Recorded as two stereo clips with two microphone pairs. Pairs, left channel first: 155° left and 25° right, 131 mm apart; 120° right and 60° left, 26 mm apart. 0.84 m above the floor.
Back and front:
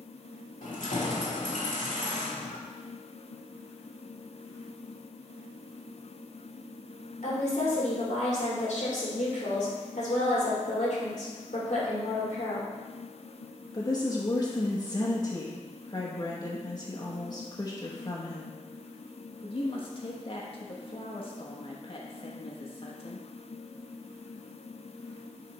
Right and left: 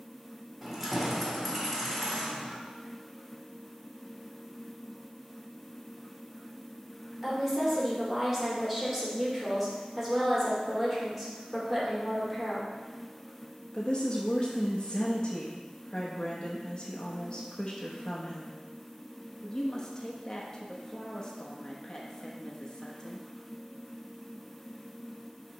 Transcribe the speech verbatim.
Of necessity, the lives of the ships of neutrals, as well as of belligerents, were put in mortal peril. But this is worse than insanity, cried Brandon as he almost pushed her from him. You must take that to the flower stall, my pet, said Missus Sutton.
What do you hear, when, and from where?
0.6 s keys jangling: 145° left, 1.5 m
7.2 s a woman speaking: 145° left, 3 m
13.7 s a woman speaking: 160° right, 0.9 m
19.4 s a woman speaking: 175° right, 1.0 m